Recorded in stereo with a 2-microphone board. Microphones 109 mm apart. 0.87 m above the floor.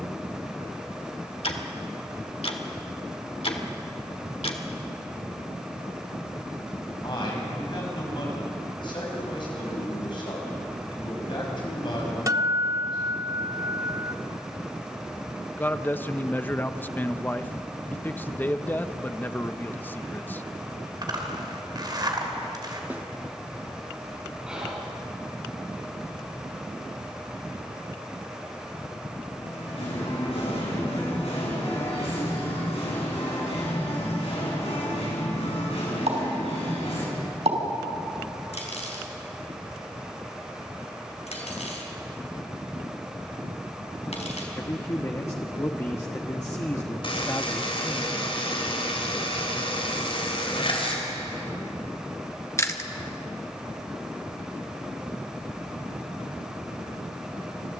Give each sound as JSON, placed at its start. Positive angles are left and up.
{"t": 1.4, "sound": "ticking", "side_deg": 65, "distance_m": 1.7}
{"t": 7.0, "sound": "a man speaking", "side_deg": 45, "distance_m": 6.5}
{"t": 12.3, "sound": "a guitar", "side_deg": -30, "distance_m": 0.7}
{"t": 15.6, "sound": "a man speaking", "side_deg": 15, "distance_m": 0.6}
{"t": 21.0, "sound": "a zipper", "side_deg": -40, "distance_m": 2.5}
{"t": 22.9, "sound": "a snare drum", "side_deg": -15, "distance_m": 0.9}
{"t": 24.5, "sound": "whispering", "side_deg": -10, "distance_m": 8.5}
{"t": 29.4, "sound": "singing", "side_deg": 65, "distance_m": 7.5}
{"t": 36.1, "sound": "a pop", "side_deg": -75, "distance_m": 4.5}
{"t": 38.5, "sound": "cutlery clinking", "side_deg": 80, "distance_m": 4.0}
{"t": 44.5, "sound": "a man speaking", "side_deg": 25, "distance_m": 1.1}
{"t": 47.0, "sound": "a buzzer", "side_deg": 55, "distance_m": 3.5}
{"t": 52.6, "sound": "chewing", "side_deg": 25, "distance_m": 1.1}